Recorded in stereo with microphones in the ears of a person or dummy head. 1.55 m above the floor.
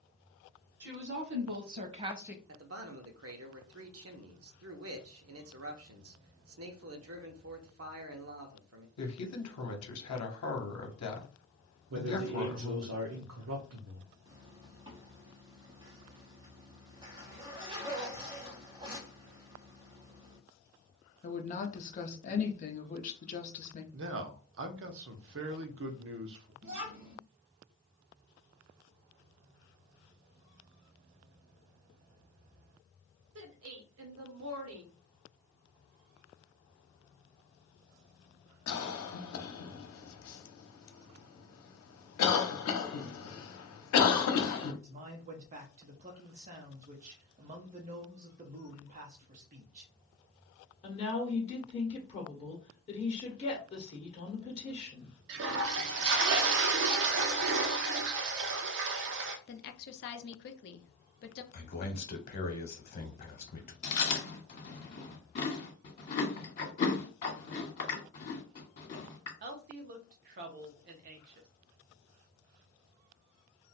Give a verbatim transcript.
She was often both sarcastic. At the bottom of the crater were three chimneys, through which, in its eruptions, Snakeful had driven forth fire and lava from it. The heathen tormentors had a horror of death. Whether the angels are incorruptible. I would not discuss anything of which the justice may... Now, I've got some fairly good news for you. It's eight in the morning. His mind went back to the plucking sounds which, among the gnomes of the moon, passed for speech. And now he did think it probable that he should get the seat on the petition. Then exorcise me quickly, but don't... I glanced at Perry as the thing passed me. Elsie looked troubled and anxious.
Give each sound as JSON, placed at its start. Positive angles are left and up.
{"t": 0.8, "sound": "a woman speaking", "side_deg": -70, "distance_m": 1.2}
{"t": 2.5, "sound": "a man speaking", "side_deg": -75, "distance_m": 0.7}
{"t": 9.0, "sound": "a man speaking", "side_deg": 75, "distance_m": 0.9}
{"t": 11.9, "sound": "a man speaking", "side_deg": -85, "distance_m": 0.7}
{"t": 14.2, "sound": "a zipper", "side_deg": -30, "distance_m": 1.2}
{"t": 21.2, "sound": "a woman speaking", "side_deg": 40, "distance_m": 0.7}
{"t": 23.9, "sound": "a man speaking", "side_deg": -70, "distance_m": 0.6}
{"t": 26.6, "sound": "a child speaking", "side_deg": -70, "distance_m": 1.2}
{"t": 33.4, "sound": "a woman speaking", "side_deg": -80, "distance_m": 0.9}
{"t": 38.7, "sound": "a cough", "side_deg": 85, "distance_m": 0.8}
{"t": 44.8, "sound": "a man speaking", "side_deg": -45, "distance_m": 0.8}
{"t": 50.8, "sound": "a woman speaking", "side_deg": 30, "distance_m": 1.1}
{"t": 55.3, "sound": "a toilet flushing", "side_deg": -65, "distance_m": 0.5}
{"t": 59.5, "sound": "a woman speaking", "side_deg": 55, "distance_m": 0.6}
{"t": 61.5, "sound": "a man speaking", "side_deg": 45, "distance_m": 0.8}
{"t": 63.8, "sound": "chewing", "side_deg": 35, "distance_m": 1.7}
{"t": 69.4, "sound": "a woman speaking", "side_deg": -50, "distance_m": 0.7}